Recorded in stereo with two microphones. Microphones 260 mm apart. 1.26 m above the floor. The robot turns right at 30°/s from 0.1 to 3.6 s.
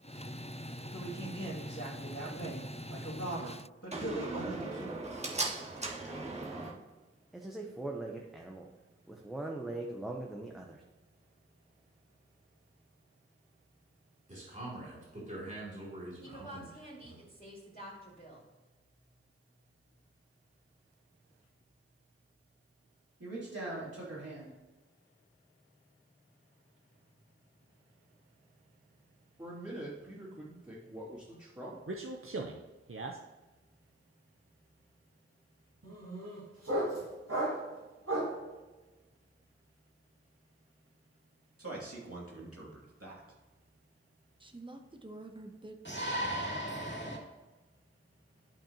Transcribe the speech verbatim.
Nobody came in exactly that way, like a robber, but really only cute. It is a four-legged animal, with one leg longer than the others. His comrades put their hands over his Keep mouth. Keep your bombs handy, it saves the doctor bill. He reached down and took her hand. For a minute, Peter couldn't think what was the trouble. Ritual killing, he asked. So I seek one to interpret that. She locked the door on her bed.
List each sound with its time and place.
0.9 s a man speaking: 25° left, 2 m; by 4.9 s 105° left, 2 m
3.9 s a door slam: 25° right (ahead or behind), 1.4 m
7.3 s a man speaking: centre (ahead or behind), 0.8 m
14.3 s a man speaking: 30° right (ahead or behind), 3.5 m
16.2 s a woman speaking: 40° left (ahead or behind), 2 m
23.2 s a man speaking: 75° right (ahead or behind), 3 m
29.4 s a man speaking: 20° right (ahead or behind), 2.5 m
31.9 s a man speaking: 55° right (ahead or behind), 0.7 m
35.8 s a dog barking: 75° right (ahead or behind), 4.5 m
41.6 s a man speaking: 65° right (ahead or behind), 2.5 m
44.4 s a woman speaking: 20° right (ahead or behind), 0.9 m
45.9 s a shout: 45° left (ahead or behind), 2 m